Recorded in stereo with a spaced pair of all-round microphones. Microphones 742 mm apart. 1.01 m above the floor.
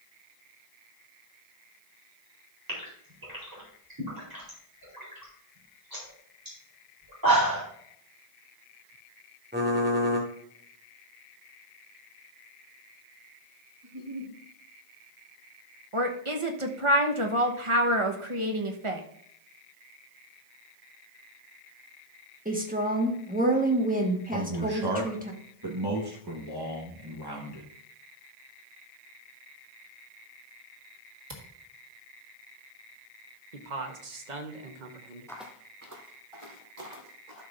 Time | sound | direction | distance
2.7 | a gasp | 25° right (ahead or behind) | 4 m
9.5 | typing on a keyboard | 15° right (ahead or behind) | 1.6 m
13.8 | a giggle | 30° right (ahead or behind) | 3 m
15.9 | a woman speaking | 40° right (ahead or behind) | 1.2 m
22.4 | a woman speaking | 10° right (ahead or behind) | 1.6 m
24.3 | a man speaking | 30° right (ahead or behind) | 1.4 m
31.3 | a camera shutter | 75° right (ahead or behind) | 1.9 m
33.5 | a man speaking | 75° right (ahead or behind) | 1.3 m
35.3 | footsteps | 5° left (ahead or behind) | 1.7 m